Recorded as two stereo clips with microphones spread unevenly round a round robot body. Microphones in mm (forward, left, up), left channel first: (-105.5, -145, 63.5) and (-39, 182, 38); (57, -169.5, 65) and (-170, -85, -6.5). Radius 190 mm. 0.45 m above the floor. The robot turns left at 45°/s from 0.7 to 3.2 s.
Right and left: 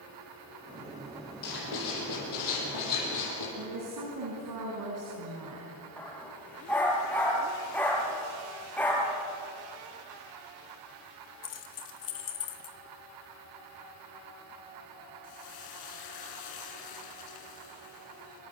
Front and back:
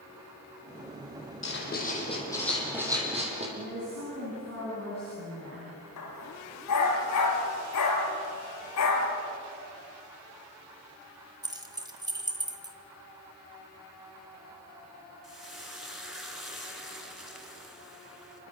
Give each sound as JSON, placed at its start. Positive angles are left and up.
{"t": 1.4, "sound": "writing", "azimuth_deg": -55, "distance_m": 8.5}
{"t": 3.6, "sound": "a woman speaking", "azimuth_deg": 105, "distance_m": 5.0}
{"t": 6.0, "sound": "a dog barking", "azimuth_deg": -15, "distance_m": 3.0}
{"t": 11.4, "sound": "keys jangling", "azimuth_deg": -130, "distance_m": 2.5}
{"t": 15.2, "sound": "frying", "azimuth_deg": -115, "distance_m": 4.0}